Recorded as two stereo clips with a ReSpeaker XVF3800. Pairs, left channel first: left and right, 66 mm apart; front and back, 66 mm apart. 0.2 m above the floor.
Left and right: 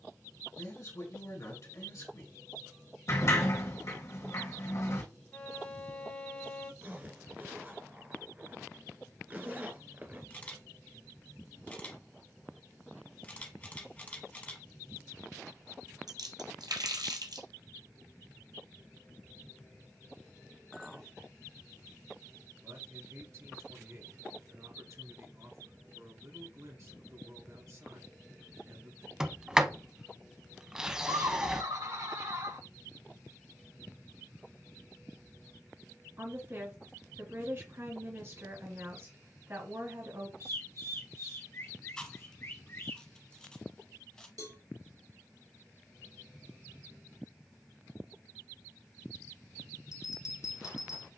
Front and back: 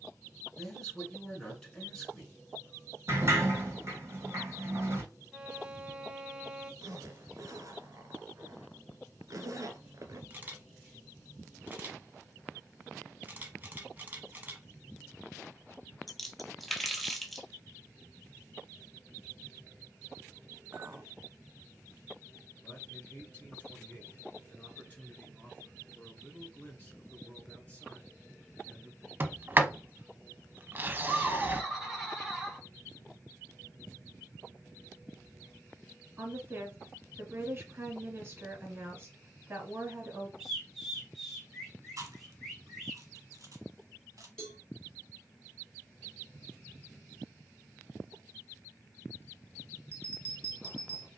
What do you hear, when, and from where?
0.6 s a man speaking: 85° left, 2.5 m
3.1 s a sliding door: 130° left, 1.7 m
5.3 s a violin: 125° left, 0.7 m
6.8 s a zipper: 150° right, 1.1 m
10.3 s a camera shutter: 140° left, 1.0 m
16.1 s a splash: 90° right, 1.0 m
20.7 s a clink: 170° left, 0.7 m
22.6 s a man speaking: 65° right, 2.5 m
29.2 s a sliding door: 160° right, 0.6 m
31.1 s laughter: 95° right, 3 m
36.2 s a woman speaking: 125° right, 1.7 m
40.4 s a bird: 95° left, 2.5 m
42.0 s chewing: 165° left, 1.4 m
44.4 s a cowbell: 80° right, 2.5 m
49.9 s a bell: 65° left, 1.1 m